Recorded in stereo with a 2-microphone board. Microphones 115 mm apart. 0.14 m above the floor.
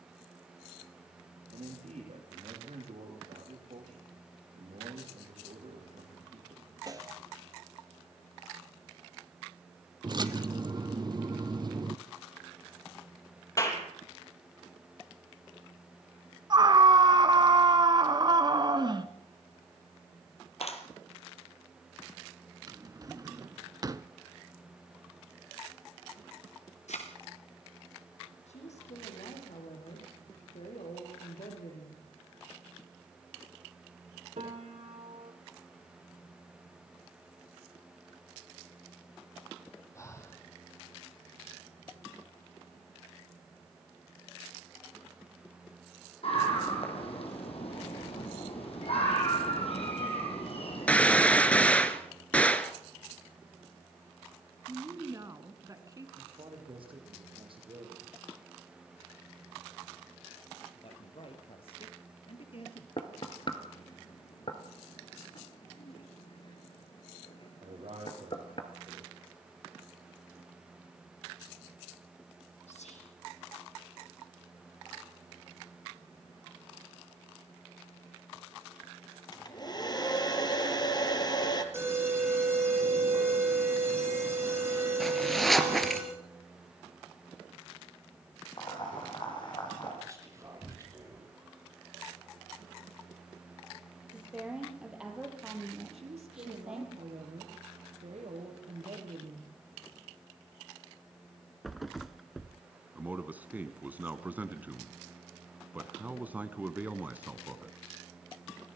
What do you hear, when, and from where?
1.5 s a man speaking: 80° right, 8.5 m
6.9 s a snare drum: 35° right (ahead or behind), 1.8 m
10.0 s a splash: 40° right (ahead or behind), 0.9 m
13.6 s a clap: 30° left (ahead or behind), 3.5 m
16.5 s a scream: 40° right (ahead or behind), 1.4 m
20.6 s a clap: 65° left (ahead or behind), 3 m
22.7 s a drawer: 35° right (ahead or behind), 0.5 m
26.9 s a thud: 80° left, 4.5 m
28.5 s a woman speaking: 75° left (ahead or behind), 7.5 m
34.4 s a piano: 85° right, 7 m
40.0 s breathing: 25° left (ahead or behind), 2.5 m
46.2 s a scream: 55° left (ahead or behind), 6.5 m
50.9 s a gunshot: 10° left (ahead or behind), 1.4 m
54.7 s a woman speaking: 30° right (ahead or behind), 1.8 m
56.2 s a man speaking: 50° right (ahead or behind), 5.5 m
60.8 s a man speaking: 55° left (ahead or behind), 2.5 m
63.0 s knocking: 45° left (ahead or behind), 1.8 m
67.6 s a man speaking: 75° right (ahead or behind), 5 m
72.7 s whispering: 75° left (ahead or behind), 6.5 m
79.3 s a hair dryer: 40° left (ahead or behind), 2 m
81.7 s an alarm: 20° right (ahead or behind), 9 m
85.0 s a zipper: centre (ahead or behind), 2 m
88.6 s boiling: 40° left (ahead or behind), 8.5 m
90.0 s whispering: 25° right (ahead or behind), 5 m
94.1 s a woman speaking: 5° right (ahead or behind), 4.5 m
95.9 s a woman speaking: 70° right (ahead or behind), 4.5 m
101.6 s a thud: centre (ahead or behind), 0.9 m
103.0 s a man speaking: 15° right (ahead or behind), 1.3 m